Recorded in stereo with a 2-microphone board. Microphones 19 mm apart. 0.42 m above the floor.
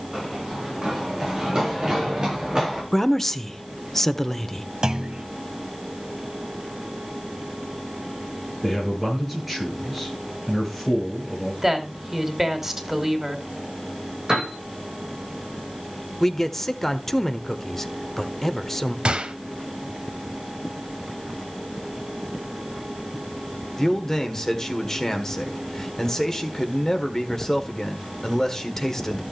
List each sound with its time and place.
0.1 s running footsteps: 25° right (ahead or behind), 9 m; by 2.8 s 35° right (ahead or behind), 9.5 m
2.9 s a woman speaking: 15° left (ahead or behind), 0.8 m
4.8 s a clunk: 40° right (ahead or behind), 1.0 m
8.6 s a man speaking: centre (ahead or behind), 6 m
11.6 s a woman speaking: 20° right (ahead or behind), 2 m
14.3 s a piano: 40° right (ahead or behind), 9 m
16.2 s a man speaking: 15° left (ahead or behind), 1.0 m
19.1 s a gunshot: 70° right (ahead or behind), 0.9 m
23.8 s a man speaking: 25° left (ahead or behind), 1.5 m